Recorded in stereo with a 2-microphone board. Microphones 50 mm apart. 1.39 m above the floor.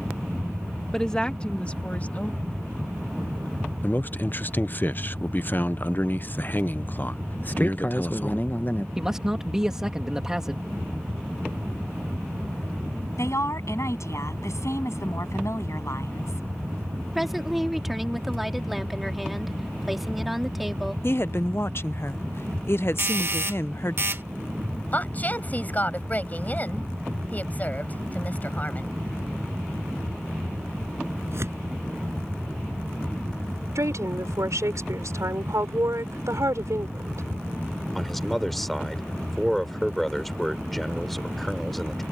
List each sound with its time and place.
0.9 s a woman speaking: 10° left (ahead or behind); by 2.3 s 35° left (ahead or behind)
3.8 s a man speaking: 40° left (ahead or behind)
7.4 s a man speaking: 40° left (ahead or behind)
9.0 s a man speaking: 10° right (ahead or behind)
13.2 s a woman speaking: 70° left (ahead or behind)
17.1 s a woman speaking: centre (ahead or behind)
21.0 s a woman speaking: 50° left (ahead or behind)
23.0 s a doorbell: 50° right (ahead or behind)
24.9 s a woman speaking: 35° left (ahead or behind)
31.3 s tearing paper: 60° right (ahead or behind)
33.8 s a woman speaking: 80° right
38.0 s a man speaking: 5° left (ahead or behind)